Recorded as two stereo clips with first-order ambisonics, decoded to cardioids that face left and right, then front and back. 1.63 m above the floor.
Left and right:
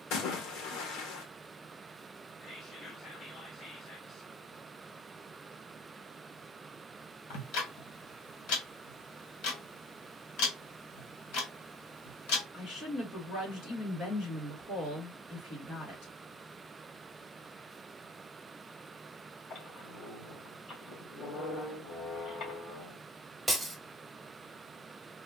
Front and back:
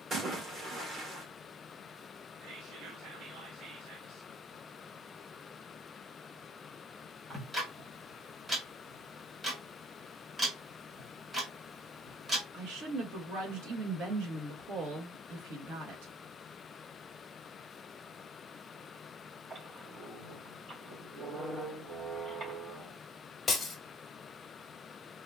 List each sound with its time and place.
0.1 s a splash: 110° left, 1.1 m
2.4 s whispering: 150° left, 0.6 m
7.3 s ticking: 105° left, 1.6 m
12.5 s a woman speaking: 150° left, 2.5 m
19.5 s a squeak: 130° left, 2.5 m
23.5 s breaking glass: 5° right, 1.1 m